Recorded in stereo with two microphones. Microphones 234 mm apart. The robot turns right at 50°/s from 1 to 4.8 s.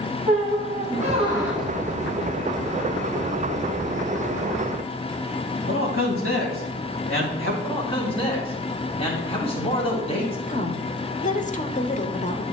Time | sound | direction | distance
0.3 | a squeak | 35° right | 2 m
5.7 | a man speaking | 65° left (ahead or behind) | 4 m
7.6 | a man speaking | 25° left (ahead or behind) | 3 m
10.5 | a woman speaking | 35° left (ahead or behind) | 1.0 m